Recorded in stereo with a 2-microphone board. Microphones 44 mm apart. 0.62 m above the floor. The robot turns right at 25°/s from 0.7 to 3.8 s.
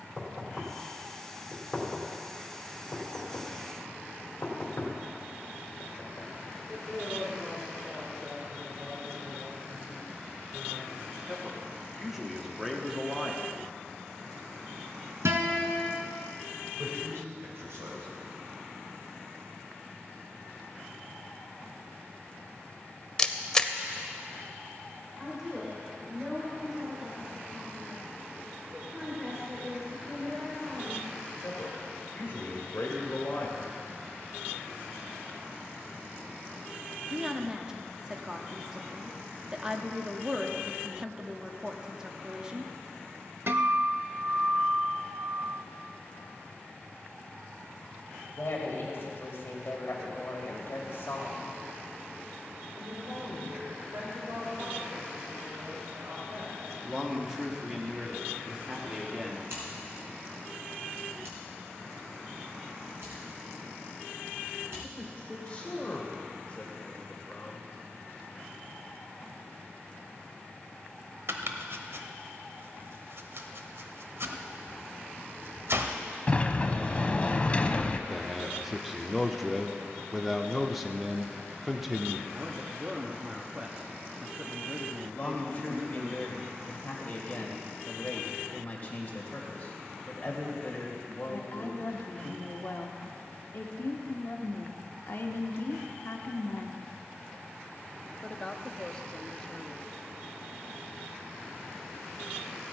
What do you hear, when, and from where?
0.2 s knocking: 5° right (ahead or behind), 2.0 m; by 6.3 s 65° left (ahead or behind), 2.0 m
6.7 s a man speaking: 25° right (ahead or behind), 2 m
11.3 s a man speaking: 5° right (ahead or behind), 1.2 m
15.2 s a guitar: 75° right (ahead or behind), 1.7 m
16.8 s a man speaking: 75° right (ahead or behind), 3 m
23.2 s a camera shutter: 15° left (ahead or behind), 0.6 m
25.2 s a woman speaking: 15° right (ahead or behind), 2.5 m
31.4 s a man speaking: 60° left (ahead or behind), 1.9 m
37.1 s a woman speaking: 15° right (ahead or behind), 1.0 m
43.5 s a guitar: 55° right (ahead or behind), 0.5 m
48.4 s a woman speaking: 55° left (ahead or behind), 2.5 m
52.8 s a woman speaking: 70° right (ahead or behind), 2.5 m
56.8 s a man speaking: 15° right (ahead or behind), 1.4 m
59.5 s scissors: 65° right (ahead or behind), 4 m
64.8 s a man speaking: 25° left (ahead or behind), 2.5 m
71.3 s chopping: 60° right (ahead or behind), 0.7 m
76.3 s a sliding door: 30° left (ahead or behind), 0.5 m
78.1 s a man speaking: 5° right (ahead or behind), 1.0 m
82.3 s a man speaking: 20° right (ahead or behind), 0.9 m
85.1 s a man speaking: 30° left (ahead or behind), 2 m
91.3 s a woman speaking: 55° left (ahead or behind), 1.2 m
98.2 s a woman speaking: 20° left (ahead or behind), 0.6 m